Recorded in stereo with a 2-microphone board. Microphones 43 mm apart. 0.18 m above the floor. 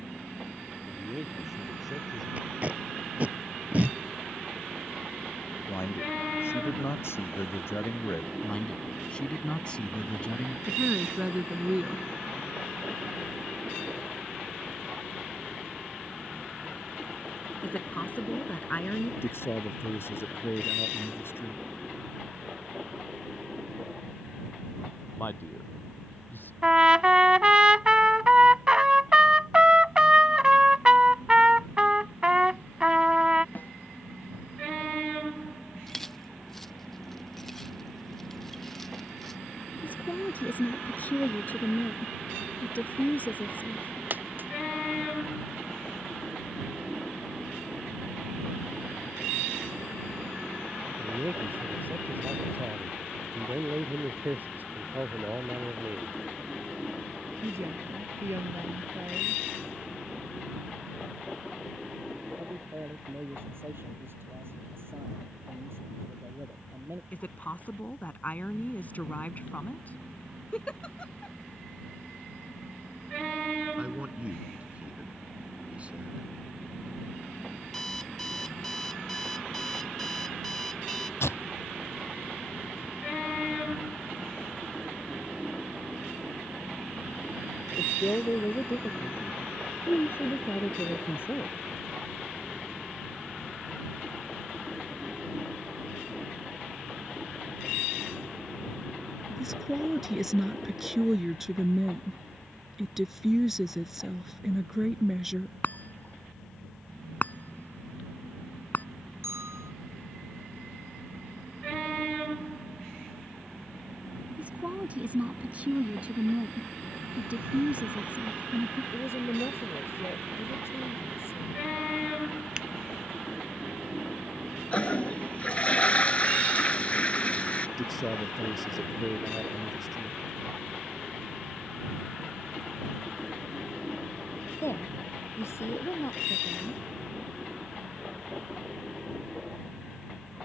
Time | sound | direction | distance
0.9 | a man speaking | 15° right (ahead or behind) | ?
2.4 | tape being pulled | 35° right (ahead or behind) | ?
5.7 | a man speaking | 60° left (ahead or behind) | ?
8.4 | a man speaking | 25° left (ahead or behind) | ?
10.7 | a woman speaking | 25° right (ahead or behind) | ?
17.6 | a woman speaking | 35° left (ahead or behind) | ?
19.2 | a man speaking | 60° left (ahead or behind) | ?
25.2 | a man speaking | 45° left (ahead or behind) | ?
26.6 | a trumpet | 20° right (ahead or behind) | ?
33.5 | a snare drum | 45° left (ahead or behind) | ?
35.9 | keys jangling | 5° left (ahead or behind) | ?
39.8 | a woman speaking | 40° left (ahead or behind) | ?
44.1 | a dropped coin | 40° right (ahead or behind) | ?
51.0 | a man speaking | 40° right (ahead or behind) | ?
57.4 | a woman speaking | 70° right (ahead or behind) | ?
62.4 | a man speaking | 55° right (ahead or behind) | ?
67.1 | a woman speaking | 40° left (ahead or behind) | ?
70.5 | a giggle | 25° left (ahead or behind) | ?
73.8 | a man speaking | 30° right (ahead or behind) | ?
77.7 | an alarm clock | 5° left (ahead or behind) | ?
81.2 | tearing paper | 70° left (ahead or behind) | ?
87.8 | a woman speaking | 55° left (ahead or behind) | ?
99.3 | a woman speaking | 5° right (ahead or behind) | ?
105.6 | a chime | 45° left (ahead or behind) | ?
109.2 | a bell | 75° right (ahead or behind) | ?
114.3 | a woman speaking | 35° right (ahead or behind) | ?
118.9 | a woman speaking | 65° left (ahead or behind) | ?
122.6 | a finger snap | 20° right (ahead or behind) | ?
124.7 | a toilet flushing | 30° left (ahead or behind) | ?
127.8 | a man speaking | centre (ahead or behind) | ?
134.6 | a woman speaking | 70° left (ahead or behind) | ?